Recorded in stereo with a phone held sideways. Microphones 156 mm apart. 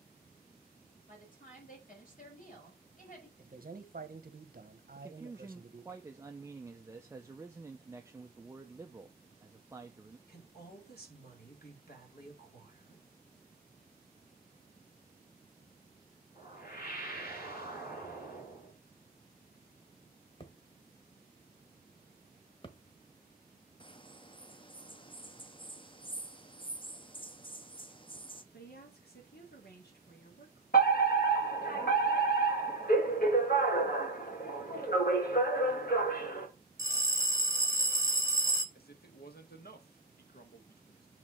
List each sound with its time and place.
1.1 s a woman speaking: 55° left (ahead or behind), 5.5 m
3.4 s a man speaking: 60° right (ahead or behind), 1.2 m
5.0 s a man speaking: 15° right (ahead or behind), 0.7 m
10.3 s a woman speaking: 75° left (ahead or behind), 4 m
16.4 s a whoosh: 60° left (ahead or behind), 5 m
20.4 s hammering: 35° left (ahead or behind), 1.4 m
23.8 s a bird: 30° left (ahead or behind), 0.7 m
28.5 s a woman speaking: 85° left, 2.5 m
30.7 s a fire alarm: 65° left (ahead or behind), 3.5 m
36.8 s a bell: 20° right (ahead or behind), 0.9 m
38.8 s a man speaking: 75° left (ahead or behind), 1.6 m